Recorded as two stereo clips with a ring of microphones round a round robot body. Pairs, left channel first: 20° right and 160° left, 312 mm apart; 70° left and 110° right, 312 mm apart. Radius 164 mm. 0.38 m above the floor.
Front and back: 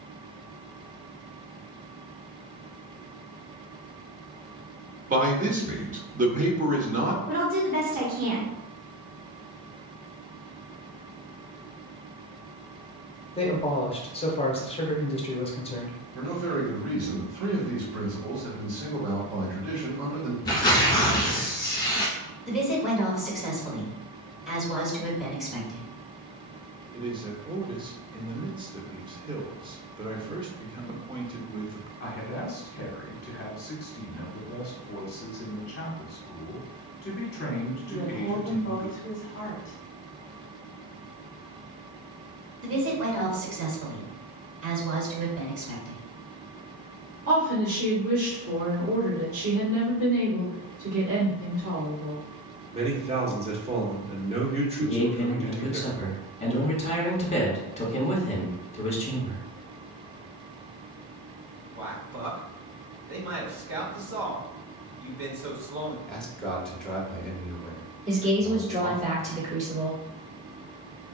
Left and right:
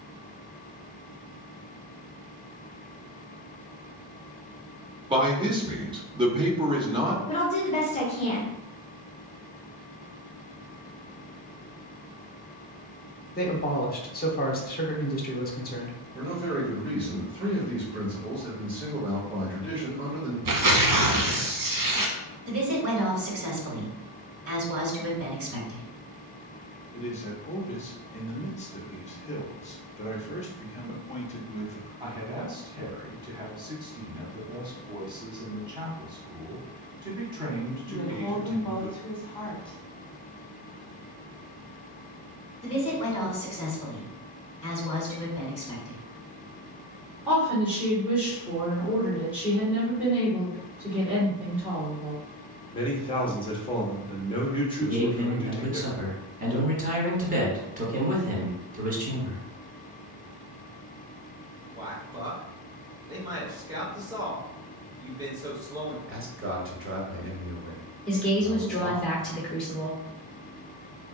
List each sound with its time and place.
5.1 s a man speaking: 170° right, 0.9 m
7.3 s a woman speaking: 120° left, 0.9 m
13.3 s a man speaking: 35° left, 0.9 m
16.1 s a man speaking: 175° left, 1.5 m
20.4 s tearing paper: 100° right, 1.3 m
22.5 s a woman speaking: 115° right, 1.6 m
26.9 s a man speaking: 105° left, 0.9 m
32.0 s a man speaking: 45° right, 1.0 m
37.9 s a woman speaking: straight ahead, 1.1 m
42.6 s a woman speaking: 130° left, 1.9 m
47.3 s a woman speaking: 165° left, 1.8 m
52.7 s a man speaking: 115° left, 0.9 m
54.8 s a man speaking: 75° right, 1.2 m
61.8 s a man speaking: 175° left, 1.4 m
66.1 s a man speaking: 110° right, 1.4 m
68.1 s a woman speaking: 150° left, 1.2 m